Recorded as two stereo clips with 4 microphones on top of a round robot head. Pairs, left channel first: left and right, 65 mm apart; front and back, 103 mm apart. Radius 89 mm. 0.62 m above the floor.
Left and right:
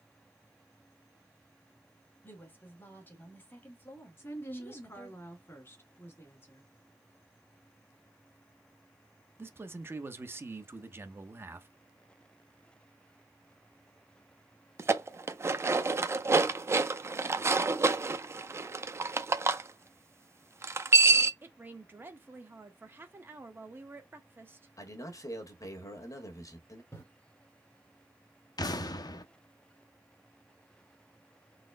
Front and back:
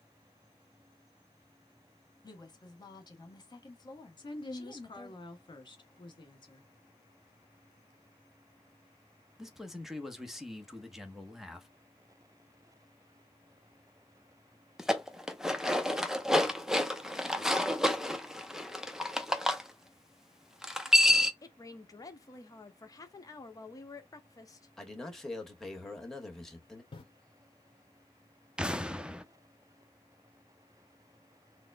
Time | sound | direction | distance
2.2 | a woman speaking | 35° left | 1.7 m
4.2 | a woman speaking | 35° left | 1.8 m
9.4 | a man speaking | 100° right | 0.9 m
14.8 | dishes clattering | 100° right | 0.6 m
21.4 | a woman speaking | 45° right | 0.9 m
24.8 | a man speaking | 85° left | 1.6 m
26.9 | breathing | 35° left | 1.2 m
28.6 | an explosion | 100° left | 0.5 m